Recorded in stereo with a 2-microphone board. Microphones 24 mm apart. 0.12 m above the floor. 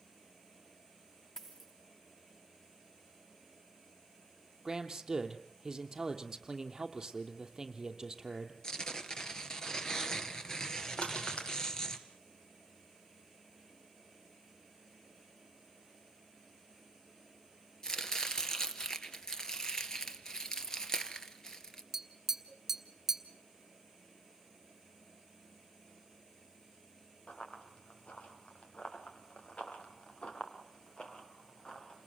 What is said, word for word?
Graham stood, his intelligence clinging helplessly to the thing he had just heard.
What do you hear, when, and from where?
1.4 s a dropped coin: 20° left (ahead or behind), 5 m
4.7 s a man speaking: 25° right (ahead or behind), 3 m
8.6 s tearing paper: 30° left (ahead or behind), 2 m
11.0 s crushing: 65° left (ahead or behind), 5 m
17.8 s chopping: 30° left (ahead or behind), 2.0 m
21.9 s tapping: 15° right (ahead or behind), 2 m
27.3 s running footsteps: 90° left, 7 m; by 32.1 s 35° left (ahead or behind), 6 m